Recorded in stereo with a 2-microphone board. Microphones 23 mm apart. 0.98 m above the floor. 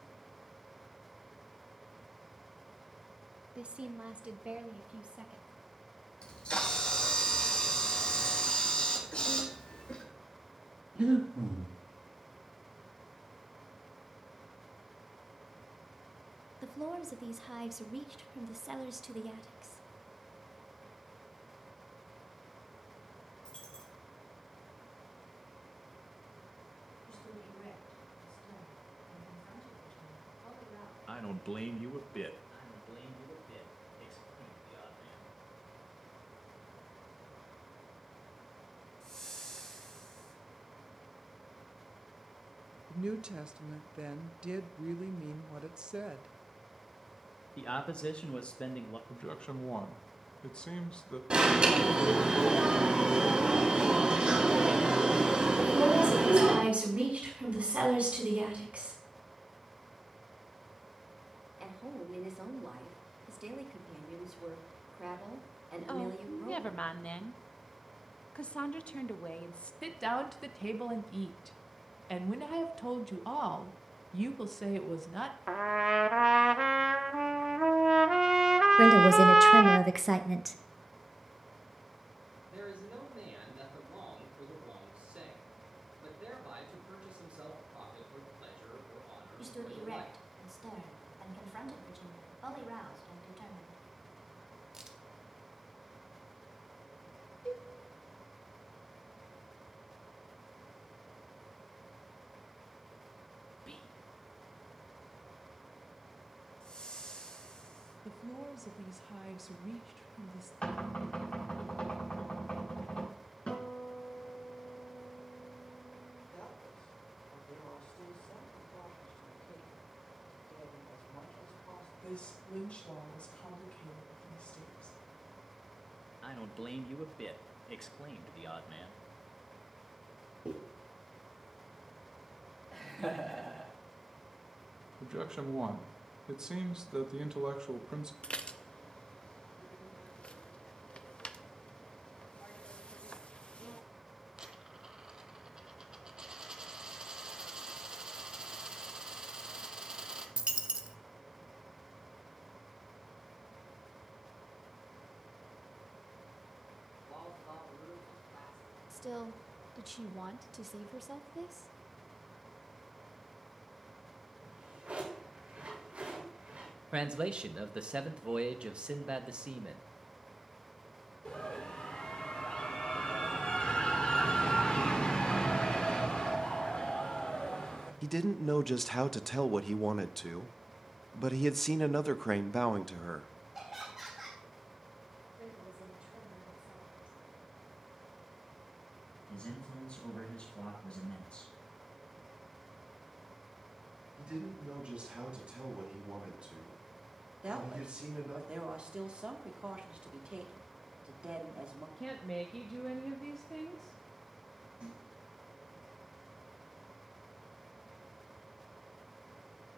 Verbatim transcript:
This scene lasted barely a few seconds. The floors of these hives reached from the cellars to the attics. I don't blame you a bit. I don't blame you a bit. Exclaimed the odd man. The New Testament, then, did really mean what it said. The opposition was spending what? Objection one. It seems that... The floors of these hives reached from the cellars to the attics. In his own life, his daily companions were Cradle and oh, Amelia Rowan. Never mind then. Cassandra turned away and sit down to the table and eat. And when I have told you all, you will say it was not... Brenda was in a tremor of excitement. There is no man that the wrong for the wrong's sake, but thereby to purchase himself profit or pleasure or honor. He stood erect and stern and confronted Virginia, fully roused and determined. The floors of these hives reached from this... This lynch law was complicated with mistakes. I don't blame you a bit, exclaimed the odd man. Objection one. It seems that the intellectual principle... Still, did she want to save herself this? Translation of The Seventh Voyage of Sinbad the Seaman. He didn't know just how to tell what he wanted to, but he had seen another crane bowing to her. His influence over his flock was immense. He didn't know just how to tell what he wanted to. Doubtless, but there are still some precautions to be taken to deaden as much. Can't Maggie do any of these things?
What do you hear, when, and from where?
3.5 s a woman speaking: 50° right (ahead or behind), 0.6 m; by 5.5 s 75° right (ahead or behind), 1.7 m
6.2 s a camera shutter: 70° left (ahead or behind), 4 m
10.9 s breathing: 65° right (ahead or behind), 2 m
16.6 s a woman speaking: 10° right (ahead or behind), 0.9 m
23.4 s a dropped coin: 40° left (ahead or behind), 4 m
27.1 s a woman speaking: 45° left (ahead or behind), 5.5 m
31.1 s a man speaking: 30° left (ahead or behind), 0.9 m
32.5 s a man speaking: 30° left (ahead or behind), 3 m
39.0 s a whoosh: 30° left (ahead or behind), 4 m
42.9 s a woman speaking: 40° right (ahead or behind), 0.5 m
47.6 s a man speaking: 60° left (ahead or behind), 0.9 m
49.1 s a man speaking: 55° left (ahead or behind), 0.9 m
51.3 s an alarm: 50° right (ahead or behind), 3.5 m
55.6 s a woman speaking: 90° right, 7 m
61.6 s a woman speaking: 15° right (ahead or behind), 2 m
65.9 s a woman speaking: 70° left (ahead or behind), 0.7 m
69.8 s a woman speaking: 10° left (ahead or behind), 0.8 m
75.5 s a trumpet: 20° right (ahead or behind), 0.5 m
78.8 s a woman speaking: 5° right (ahead or behind), 0.8 m
82.5 s a man speaking: 80° right, 3.5 m
89.4 s a woman speaking: centre (ahead or behind), 3 m
94.7 s a crack: 30° right (ahead or behind), 1.5 m
97.5 s a cowbell: 55° left (ahead or behind), 2.5 m
103.7 s whispering: 35° left (ahead or behind), 1.0 m
106.6 s a whoosh: 60° left (ahead or behind), 6 m
108.0 s a woman speaking: 5° right (ahead or behind), 1.1 m
110.6 s knocking: 85° left, 4.5 m
113.5 s a guitar: 75° left (ahead or behind), 3 m
116.3 s a woman speaking: 60° left (ahead or behind), 4 m
122.0 s a woman speaking: 80° left, 4 m
126.2 s a man speaking: 20° left (ahead or behind), 0.9 m
130.4 s a zipper: 65° right (ahead or behind), 7 m
132.7 s laughter: 15° left (ahead or behind), 1.9 m
135.0 s a man speaking: 30° right (ahead or behind), 1.1 m
138.2 s dishes clattering: 65° left (ahead or behind), 0.6 m
144.4 s a dropped coin: 40° right (ahead or behind), 1.3 m
150.4 s a dropped coin: 60° right (ahead or behind), 0.6 m
157.0 s a man speaking: 45° left (ahead or behind), 3.5 m
158.9 s a woman speaking: centre (ahead or behind), 0.6 m
164.4 s a drawer: 85° right, 8 m
166.9 s a man speaking: 50° right (ahead or behind), 1.0 m
171.2 s a scream: 75° left (ahead or behind), 3.5 m
178.0 s a man speaking: 10° left (ahead or behind), 0.6 m
183.6 s laughter: 20° right (ahead or behind), 2.5 m
185.4 s a woman speaking: 80° right, 2.5 m
189.3 s a man speaking: 65° left (ahead or behind), 6 m
194.2 s a man speaking: 60° right (ahead or behind), 6 m
197.4 s a woman speaking: 55° right (ahead or behind), 1.9 m
202.0 s a woman speaking: 10° left (ahead or behind), 1.0 m
204.8 s a splash: 65° right (ahead or behind), 6.5 m